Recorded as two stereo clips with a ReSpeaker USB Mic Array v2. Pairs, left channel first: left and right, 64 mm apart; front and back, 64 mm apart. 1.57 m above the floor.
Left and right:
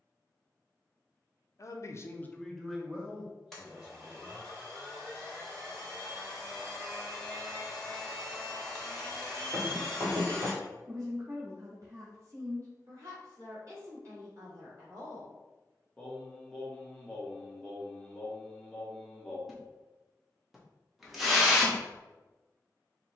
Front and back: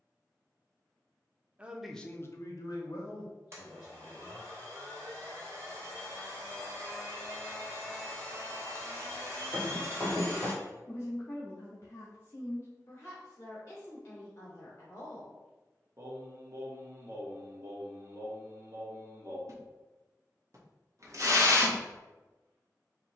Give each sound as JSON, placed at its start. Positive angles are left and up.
{"t": 1.6, "sound": "a man speaking", "azimuth_deg": 115, "distance_m": 0.6}
{"t": 3.5, "sound": "a blender", "azimuth_deg": 175, "distance_m": 1.4}
{"t": 9.5, "sound": "running footsteps", "azimuth_deg": -75, "distance_m": 1.9}
{"t": 10.9, "sound": "a woman speaking", "azimuth_deg": -50, "distance_m": 0.7}
{"t": 12.9, "sound": "a woman speaking", "azimuth_deg": -45, "distance_m": 1.9}
{"t": 16.0, "sound": "singing", "azimuth_deg": 170, "distance_m": 0.9}
{"t": 19.5, "sound": "a splash", "azimuth_deg": 180, "distance_m": 0.9}